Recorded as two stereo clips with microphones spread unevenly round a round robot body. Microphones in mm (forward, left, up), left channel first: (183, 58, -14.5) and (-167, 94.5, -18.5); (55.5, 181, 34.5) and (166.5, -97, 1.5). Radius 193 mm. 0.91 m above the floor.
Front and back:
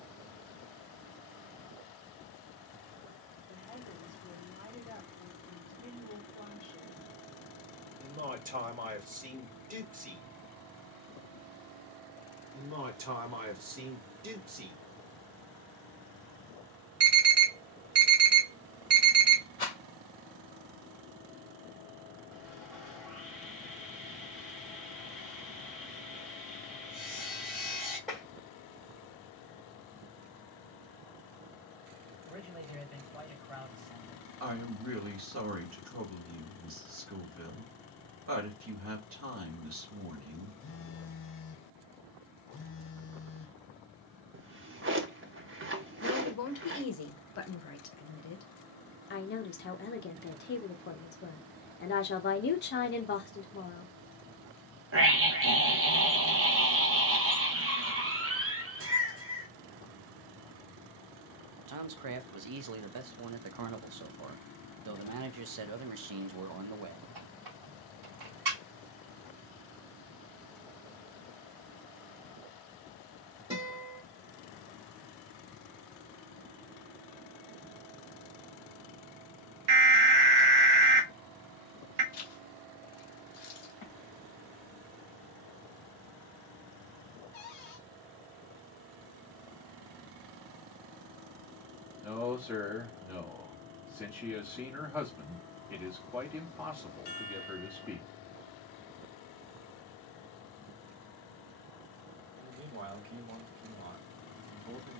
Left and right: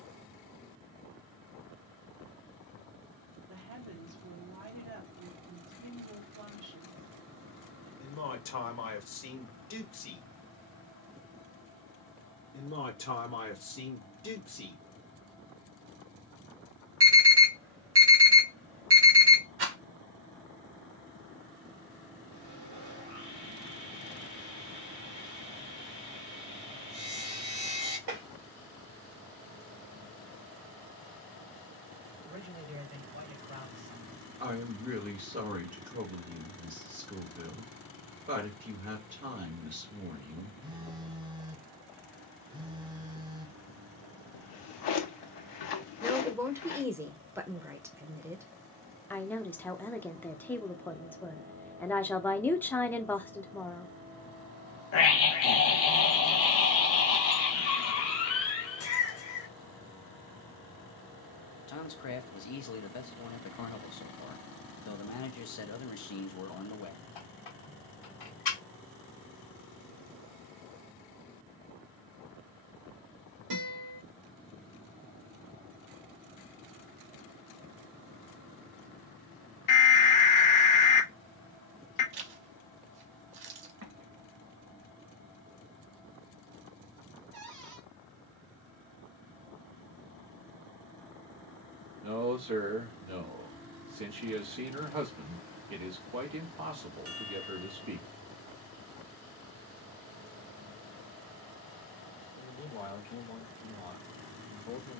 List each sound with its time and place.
3.5 s a woman speaking: 75° right, 1.7 m
8.0 s a man speaking: 105° left, 1.4 m
12.5 s a man speaking: 165° left, 1.4 m
17.0 s an alarm: 130° right, 0.7 m
19.6 s a rattle: 85° right, 2 m
22.3 s sawing: 90° right, 2 m
28.1 s tapping: 95° right, 1.8 m
32.2 s a man speaking: 95° right, 2.5 m
34.4 s a woman speaking: 130° right, 1.3 m
40.6 s a phone buzzing: 15° right, 0.8 m
44.3 s a drawer: 115° left, 0.9 m
46.0 s a woman speaking: straight ahead, 0.8 m
49.1 s a woman speaking: 20° left, 0.6 m
54.9 s a scream: 140° left, 1.0 m
61.7 s a man speaking: 150° left, 0.6 m
67.2 s a squeak: 150° left, 1.4 m
73.5 s a guitar: 105° right, 1.5 m
79.7 s an alarm: 150° left, 1.1 m
82.1 s a zipper: 60° right, 0.8 m
83.8 s an explosion: 50° right, 1.6 m
87.3 s a cupboard door: 55° right, 2 m
92.0 s a man speaking: 100° right, 1.1 m
97.0 s a chime: 55° right, 0.8 m
102.3 s a man speaking: 135° left, 1.5 m